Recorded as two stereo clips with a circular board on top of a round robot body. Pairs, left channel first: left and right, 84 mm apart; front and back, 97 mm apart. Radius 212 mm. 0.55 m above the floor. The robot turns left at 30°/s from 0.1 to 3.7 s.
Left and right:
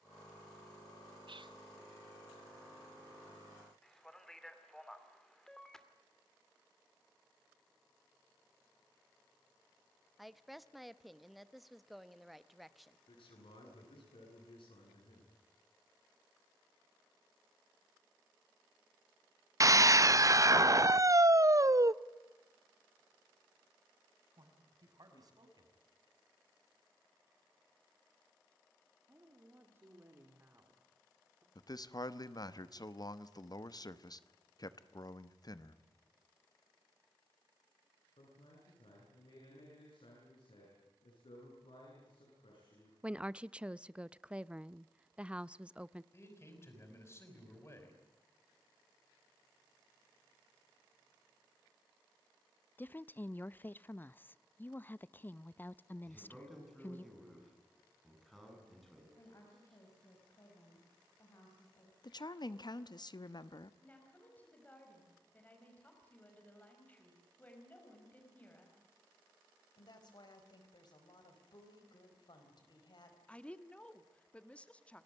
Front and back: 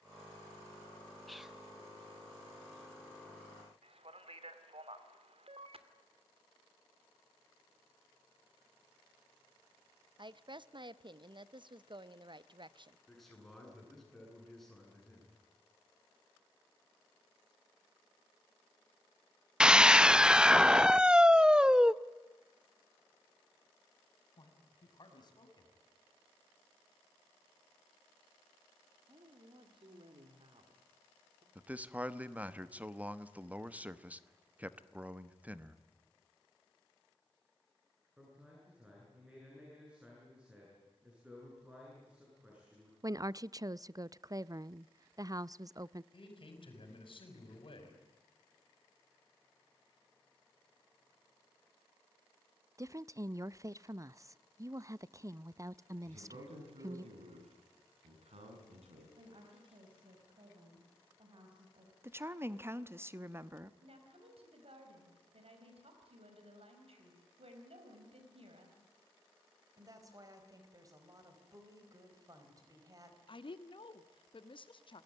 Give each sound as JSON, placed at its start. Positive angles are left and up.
{"t": 1.3, "sound": "whispering", "azimuth_deg": -90, "distance_m": 1.9}
{"t": 3.8, "sound": "a man speaking", "azimuth_deg": 175, "distance_m": 2.5}
{"t": 10.2, "sound": "a woman speaking", "azimuth_deg": 180, "distance_m": 1.0}
{"t": 13.1, "sound": "a man speaking", "azimuth_deg": 85, "distance_m": 9.0}
{"t": 19.6, "sound": "a scream", "azimuth_deg": -105, "distance_m": 0.8}
{"t": 24.4, "sound": "a man speaking", "azimuth_deg": -45, "distance_m": 5.0}
{"t": 29.1, "sound": "a woman speaking", "azimuth_deg": -150, "distance_m": 2.5}
{"t": 31.6, "sound": "a man speaking", "azimuth_deg": 110, "distance_m": 1.3}
{"t": 38.2, "sound": "a man speaking", "azimuth_deg": 100, "distance_m": 8.0}
{"t": 43.0, "sound": "a woman speaking", "azimuth_deg": -160, "distance_m": 0.7}
{"t": 46.1, "sound": "a man speaking", "azimuth_deg": 30, "distance_m": 5.5}
{"t": 52.8, "sound": "a woman speaking", "azimuth_deg": 145, "distance_m": 0.7}
{"t": 56.0, "sound": "a man speaking", "azimuth_deg": 180, "distance_m": 7.0}
{"t": 59.2, "sound": "a woman speaking", "azimuth_deg": 145, "distance_m": 5.0}
{"t": 62.0, "sound": "a woman speaking", "azimuth_deg": 115, "distance_m": 1.0}
{"t": 63.8, "sound": "a woman speaking", "azimuth_deg": 160, "distance_m": 5.0}
{"t": 69.8, "sound": "a woman speaking", "azimuth_deg": 125, "distance_m": 4.5}
{"t": 73.3, "sound": "a woman speaking", "azimuth_deg": 15, "distance_m": 1.8}